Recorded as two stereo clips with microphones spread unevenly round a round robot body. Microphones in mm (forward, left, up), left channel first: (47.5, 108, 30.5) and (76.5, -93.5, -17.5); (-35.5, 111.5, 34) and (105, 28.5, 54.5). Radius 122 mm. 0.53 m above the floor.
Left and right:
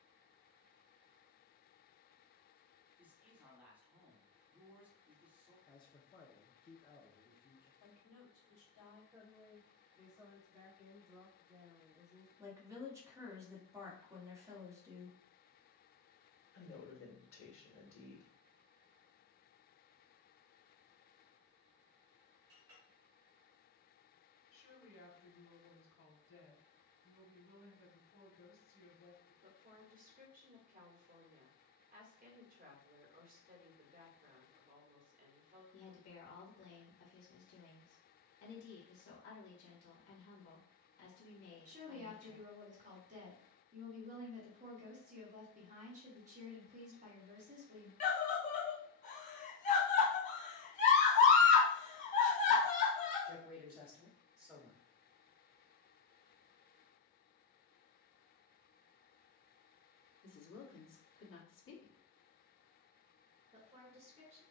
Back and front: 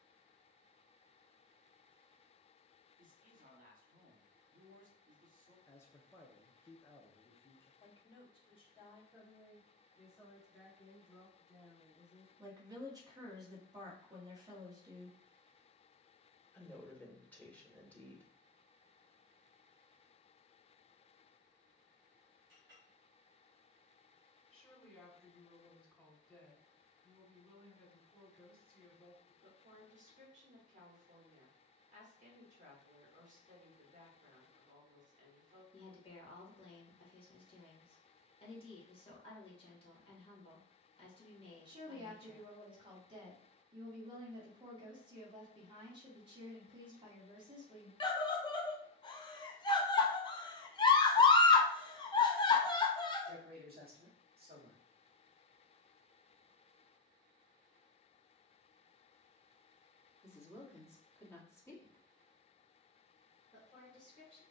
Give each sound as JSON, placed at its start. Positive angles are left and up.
{"t": 3.0, "sound": "a man speaking", "azimuth_deg": -20, "distance_m": 1.3}
{"t": 5.7, "sound": "a man speaking", "azimuth_deg": 165, "distance_m": 0.6}
{"t": 7.8, "sound": "a woman speaking", "azimuth_deg": 95, "distance_m": 2.0}
{"t": 9.1, "sound": "a woman speaking", "azimuth_deg": -125, "distance_m": 1.4}
{"t": 12.4, "sound": "a woman speaking", "azimuth_deg": -85, "distance_m": 1.1}
{"t": 16.5, "sound": "a woman speaking", "azimuth_deg": 70, "distance_m": 1.6}
{"t": 22.5, "sound": "a clink", "azimuth_deg": -70, "distance_m": 2.0}
{"t": 24.5, "sound": "a woman speaking", "azimuth_deg": 65, "distance_m": 2.0}
{"t": 29.4, "sound": "a woman speaking", "azimuth_deg": -75, "distance_m": 1.4}
{"t": 35.7, "sound": "a woman speaking", "azimuth_deg": 95, "distance_m": 1.6}
{"t": 41.6, "sound": "a woman speaking", "azimuth_deg": -95, "distance_m": 1.4}
{"t": 48.0, "sound": "a scream", "azimuth_deg": 150, "distance_m": 0.8}
{"t": 53.3, "sound": "a man speaking", "azimuth_deg": -25, "distance_m": 1.2}
{"t": 60.2, "sound": "a woman speaking", "azimuth_deg": 85, "distance_m": 1.6}
{"t": 63.5, "sound": "a woman speaking", "azimuth_deg": -130, "distance_m": 1.6}